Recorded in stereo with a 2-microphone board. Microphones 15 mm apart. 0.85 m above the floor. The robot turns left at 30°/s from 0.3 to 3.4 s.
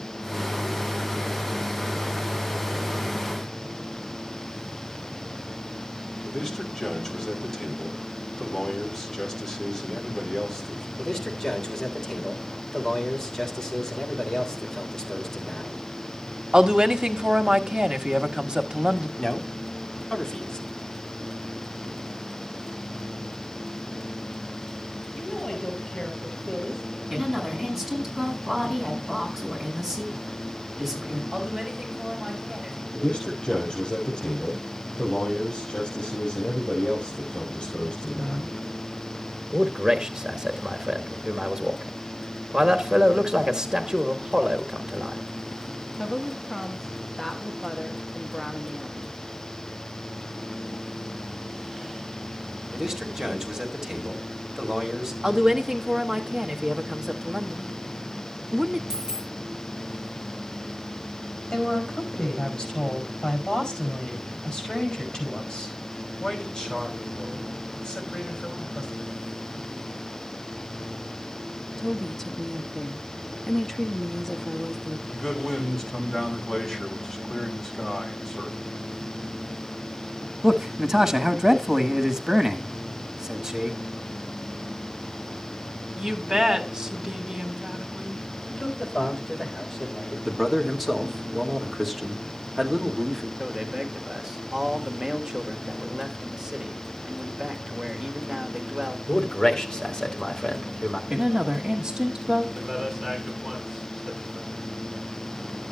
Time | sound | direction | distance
6.2 | a man speaking | 25° left (ahead or behind) | 4.5 m
11.0 | a man speaking | 35° left (ahead or behind) | 3.5 m
16.5 | a woman speaking | 70° right (ahead or behind) | 1.1 m
19.2 | a man speaking | 45° left (ahead or behind) | 1.7 m
25.1 | a woman speaking | 70° left (ahead or behind) | 6.5 m
27.1 | a woman speaking | 10° right (ahead or behind) | 6 m
31.3 | a woman speaking | 20° right (ahead or behind) | 5 m
32.9 | a man speaking | 70° left (ahead or behind) | 5 m
39.5 | a man speaking | 55° right (ahead or behind) | 1.1 m
46.0 | a woman speaking | 5° left (ahead or behind) | 1.2 m
52.7 | a man speaking | 35° right (ahead or behind) | 2.5 m
55.2 | a woman speaking | 40° right (ahead or behind) | 1.2 m
58.9 | a dropped coin | 35° right (ahead or behind) | 5 m
61.5 | a woman speaking | 60° left (ahead or behind) | 5 m
66.2 | a man speaking | 50° left (ahead or behind) | 5 m
71.8 | a woman speaking | 25° left (ahead or behind) | 1.0 m
75.1 | a man speaking | 25° left (ahead or behind) | 4.5 m
80.4 | a man speaking | 35° right (ahead or behind) | 1.3 m
86.0 | a woman speaking | 45° right (ahead or behind) | 2.5 m
88.4 | a man speaking | 30° left (ahead or behind) | 4 m
90.2 | a man speaking | centre (ahead or behind) | 2.0 m
93.4 | a man speaking | 45° right (ahead or behind) | 1.6 m
99.1 | a man speaking | 50° left (ahead or behind) | 2.5 m
101.1 | a woman speaking | 45° right (ahead or behind) | 1.3 m
102.5 | a man speaking | 10° right (ahead or behind) | 7.5 m